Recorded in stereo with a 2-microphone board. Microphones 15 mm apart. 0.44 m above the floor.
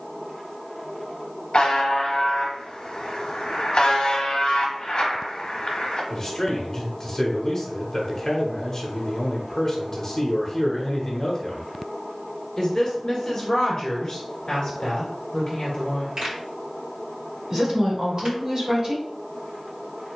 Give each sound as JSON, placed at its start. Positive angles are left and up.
{"t": 1.5, "sound": "a buzzer", "side_deg": 75, "distance_m": 0.9}
{"t": 6.1, "sound": "a man speaking", "side_deg": 25, "distance_m": 0.8}
{"t": 12.6, "sound": "a woman speaking", "side_deg": 40, "distance_m": 1.7}
{"t": 16.2, "sound": "a pop", "side_deg": -50, "distance_m": 2.0}
{"t": 17.5, "sound": "a woman speaking", "side_deg": -40, "distance_m": 1.6}